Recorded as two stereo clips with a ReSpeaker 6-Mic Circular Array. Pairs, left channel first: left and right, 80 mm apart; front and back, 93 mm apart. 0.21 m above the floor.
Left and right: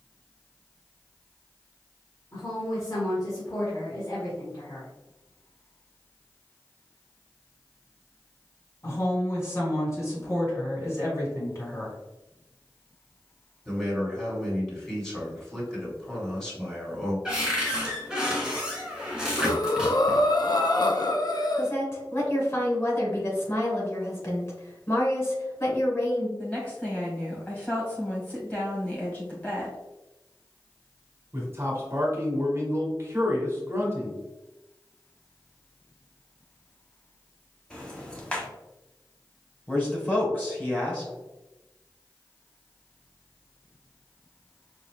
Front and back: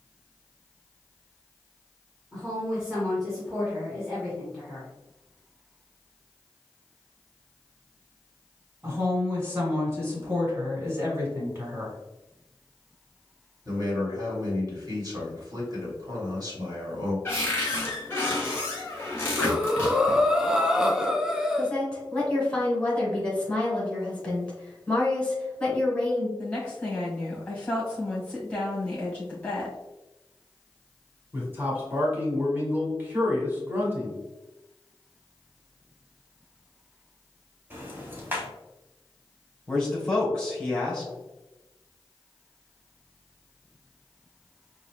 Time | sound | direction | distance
2.3 | a woman speaking | 80° left | 1.6 m
8.8 | a woman speaking | 125° left | 1.8 m
13.7 | a man speaking | 170° left | 1.8 m
17.2 | a cupboard door | 20° right | 1.3 m
19.4 | breathing | 100° left | 0.5 m
21.6 | a woman speaking | 65° left | 1.5 m
26.4 | a woman speaking | 50° left | 1.7 m
31.3 | a man speaking | 125° right | 1.4 m
37.7 | ticking | 150° left | 1.0 m
39.7 | a man speaking | 60° left | 1.3 m